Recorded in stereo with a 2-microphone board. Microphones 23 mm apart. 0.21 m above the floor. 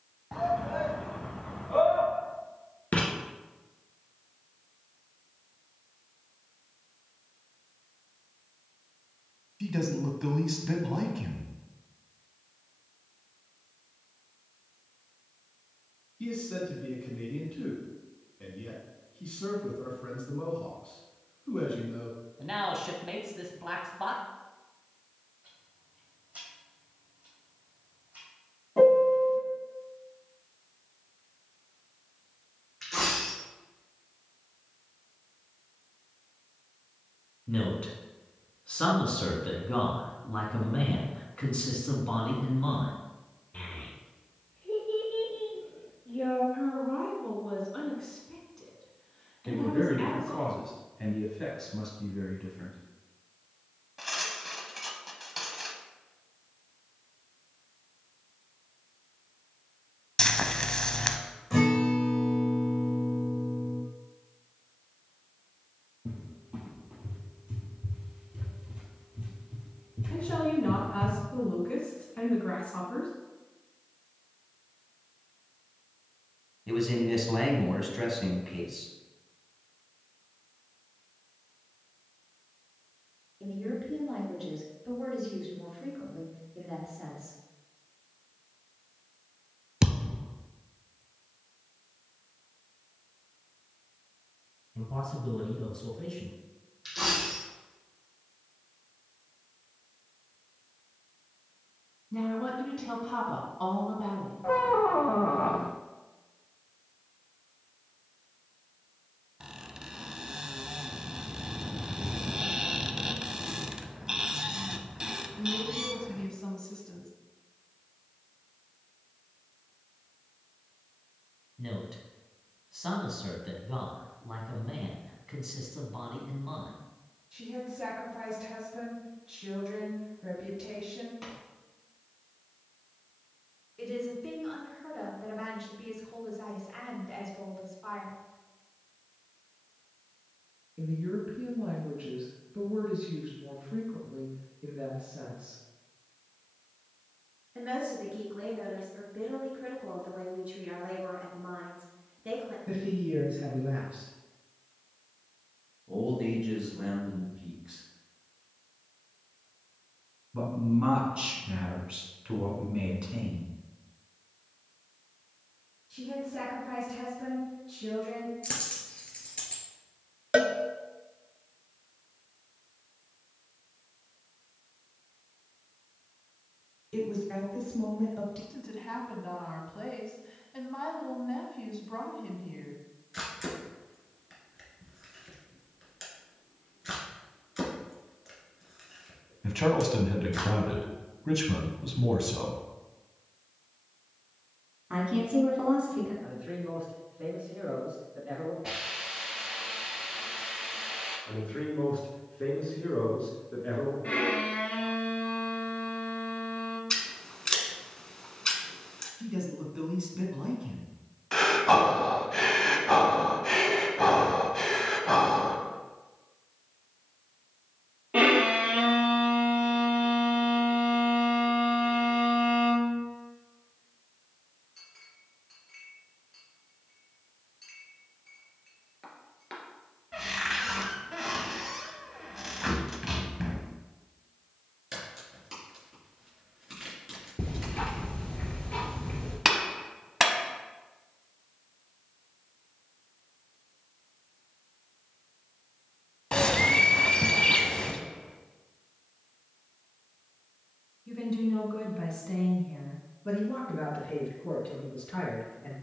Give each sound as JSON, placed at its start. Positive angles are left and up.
{"t": 0.3, "sound": "a shout", "side_deg": -5, "distance_m": 1.1}
{"t": 2.9, "sound": "writing", "side_deg": 70, "distance_m": 1.4}
{"t": 9.6, "sound": "a man speaking", "side_deg": -10, "distance_m": 1.0}
{"t": 16.2, "sound": "a man speaking", "side_deg": 50, "distance_m": 2.0}
{"t": 22.4, "sound": "a man speaking", "side_deg": -15, "distance_m": 1.0}
{"t": 25.4, "sound": "ticking", "side_deg": -85, "distance_m": 3.0}
{"t": 28.8, "sound": "a piano", "side_deg": 10, "distance_m": 1.5}
{"t": 32.8, "sound": "a dropped coin", "side_deg": 5, "distance_m": 1.8}
{"t": 37.5, "sound": "a man speaking", "side_deg": 50, "distance_m": 1.9}
{"t": 43.5, "sound": "a child speaking", "side_deg": 60, "distance_m": 3.0}
{"t": 46.5, "sound": "a woman speaking", "side_deg": 20, "distance_m": 2.5}
{"t": 49.5, "sound": "a man speaking", "side_deg": 15, "distance_m": 1.2}
{"t": 54.0, "sound": "cutlery clinking", "side_deg": -5, "distance_m": 0.8}
{"t": 60.2, "sound": "frying", "side_deg": 30, "distance_m": 0.5}
{"t": 61.5, "sound": "a guitar", "side_deg": 5, "distance_m": 2.5}
{"t": 66.0, "sound": "a cupboard door", "side_deg": -45, "distance_m": 2.0}
{"t": 70.1, "sound": "a woman speaking", "side_deg": 55, "distance_m": 2.0}
{"t": 76.7, "sound": "a man speaking", "side_deg": -5, "distance_m": 1.4}
{"t": 83.4, "sound": "a woman speaking", "side_deg": -15, "distance_m": 3.0}
{"t": 89.8, "sound": "a thud", "side_deg": -30, "distance_m": 0.8}
{"t": 94.8, "sound": "a man speaking", "side_deg": 15, "distance_m": 2.5}
{"t": 96.8, "sound": "a dropped coin", "side_deg": -5, "distance_m": 2.0}
{"t": 102.1, "sound": "a woman speaking", "side_deg": 20, "distance_m": 1.5}
{"t": 104.4, "sound": "a squeak", "side_deg": 75, "distance_m": 0.7}
{"t": 109.4, "sound": "a squeak", "side_deg": -25, "distance_m": 0.6}
{"t": 115.4, "sound": "a woman speaking", "side_deg": 30, "distance_m": 1.2}
{"t": 121.6, "sound": "a man speaking", "side_deg": -15, "distance_m": 1.4}
{"t": 127.3, "sound": "a woman speaking", "side_deg": -25, "distance_m": 1.7}
{"t": 131.2, "sound": "a pop", "side_deg": 0, "distance_m": 2.5}
{"t": 133.8, "sound": "a woman speaking", "side_deg": 5, "distance_m": 2.0}
{"t": 140.8, "sound": "a woman speaking", "side_deg": -55, "distance_m": 1.8}
{"t": 147.6, "sound": "a woman speaking", "side_deg": -60, "distance_m": 3.0}
{"t": 152.7, "sound": "a man speaking", "side_deg": -65, "distance_m": 3.0}
{"t": 155.9, "sound": "a man speaking", "side_deg": -25, "distance_m": 3.0}
{"t": 160.3, "sound": "a man speaking", "side_deg": -45, "distance_m": 2.5}
{"t": 165.9, "sound": "a woman speaking", "side_deg": 5, "distance_m": 3.0}
{"t": 168.4, "sound": "a dropped coin", "side_deg": 55, "distance_m": 1.4}
{"t": 170.3, "sound": "a cowbell", "side_deg": -50, "distance_m": 0.6}
{"t": 176.9, "sound": "a woman speaking", "side_deg": 20, "distance_m": 2.5}
{"t": 178.5, "sound": "a woman speaking", "side_deg": 35, "distance_m": 1.3}
{"t": 183.1, "sound": "a camera shutter", "side_deg": -5, "distance_m": 2.0}
{"t": 189.4, "sound": "a man speaking", "side_deg": -5, "distance_m": 1.0}
{"t": 194.9, "sound": "a woman speaking", "side_deg": -45, "distance_m": 2.0}
{"t": 196.2, "sound": "a man speaking", "side_deg": -60, "distance_m": 3.0}
{"t": 198.6, "sound": "a hiss", "side_deg": -25, "distance_m": 3.5}
{"t": 201.3, "sound": "a man speaking", "side_deg": 60, "distance_m": 2.5}
{"t": 204.0, "sound": "a violin", "side_deg": 75, "distance_m": 1.0}
{"t": 206.9, "sound": "scissors", "side_deg": 30, "distance_m": 0.9}
{"t": 209.2, "sound": "a man speaking", "side_deg": -30, "distance_m": 1.7}
{"t": 211.3, "sound": "breathing", "side_deg": 20, "distance_m": 0.7}
{"t": 218.1, "sound": "a violin", "side_deg": -75, "distance_m": 1.0}
{"t": 224.8, "sound": "a clink", "side_deg": 10, "distance_m": 2.0}
{"t": 230.1, "sound": "a cupboard door", "side_deg": -10, "distance_m": 0.8}
{"t": 234.9, "sound": "a crack", "side_deg": -20, "distance_m": 3.0}
{"t": 237.4, "sound": "ticking", "side_deg": 60, "distance_m": 3.0}
{"t": 239.4, "sound": "a clap", "side_deg": -15, "distance_m": 1.1}
{"t": 246.3, "sound": "a bird", "side_deg": 40, "distance_m": 0.5}
{"t": 251.1, "sound": "a woman speaking", "side_deg": 35, "distance_m": 2.5}
{"t": 253.2, "sound": "a man speaking", "side_deg": 55, "distance_m": 1.7}